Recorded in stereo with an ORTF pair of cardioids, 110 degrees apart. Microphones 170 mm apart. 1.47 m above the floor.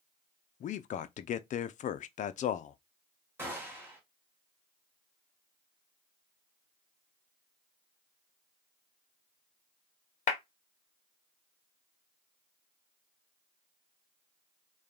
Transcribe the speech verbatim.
We've got to get there first, that's all.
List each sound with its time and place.
0.6 s a man speaking: 50° left, 0.5 m
3.4 s a gunshot: 10° right, 1.6 m
10.3 s a clap: 50° left, 1.0 m